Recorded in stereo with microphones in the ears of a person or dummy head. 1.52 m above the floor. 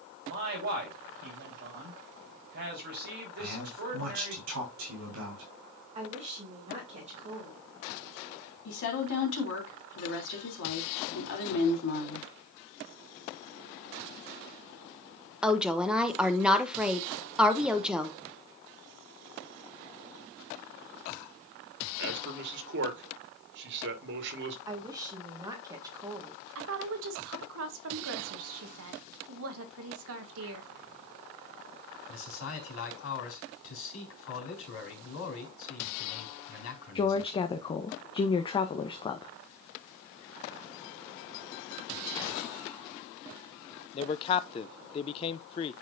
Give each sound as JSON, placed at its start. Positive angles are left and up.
{"t": 0.3, "sound": "a man speaking", "side_deg": -55, "distance_m": 4.0}
{"t": 3.4, "sound": "a man speaking", "side_deg": -80, "distance_m": 4.0}
{"t": 6.0, "sound": "a woman speaking", "side_deg": -35, "distance_m": 3.5}
{"t": 8.7, "sound": "a woman speaking", "side_deg": 75, "distance_m": 3.0}
{"t": 15.4, "sound": "a woman speaking", "side_deg": 0, "distance_m": 0.9}
{"t": 22.0, "sound": "a man speaking", "side_deg": -60, "distance_m": 1.7}
{"t": 24.7, "sound": "a woman speaking", "side_deg": -20, "distance_m": 1.8}
{"t": 26.6, "sound": "a woman speaking", "side_deg": -75, "distance_m": 1.3}
{"t": 32.1, "sound": "a man speaking", "side_deg": 85, "distance_m": 4.0}
{"t": 37.0, "sound": "a woman speaking", "side_deg": 25, "distance_m": 0.7}
{"t": 43.9, "sound": "a man speaking", "side_deg": 35, "distance_m": 0.6}